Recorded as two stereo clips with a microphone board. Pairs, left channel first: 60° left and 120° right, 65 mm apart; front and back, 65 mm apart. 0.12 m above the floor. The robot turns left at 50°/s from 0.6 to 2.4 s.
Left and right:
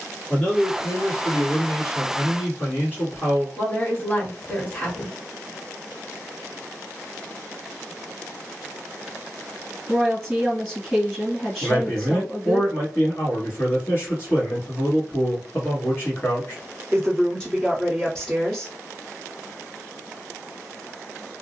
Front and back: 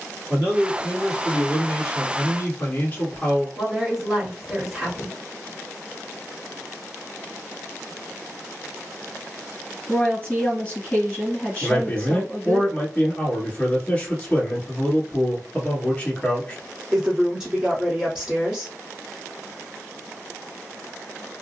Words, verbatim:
Another tool for the elimination of enemy financial power. While there is life, there is happiness. Royalty on this occasion had shown itself. It might be a minute, or it might be an hour before the fish would swim into the little pool above which he crouched. Is the room to be got ready upstairs?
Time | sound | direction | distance
0.3 | a man speaking | 125° left | 1.7 m
3.6 | a woman speaking | 105° left | 1.4 m
9.9 | a woman speaking | 15° right | 1.6 m
11.6 | a man speaking | 60° left | 1.5 m
16.9 | a woman speaking | 120° left | 1.5 m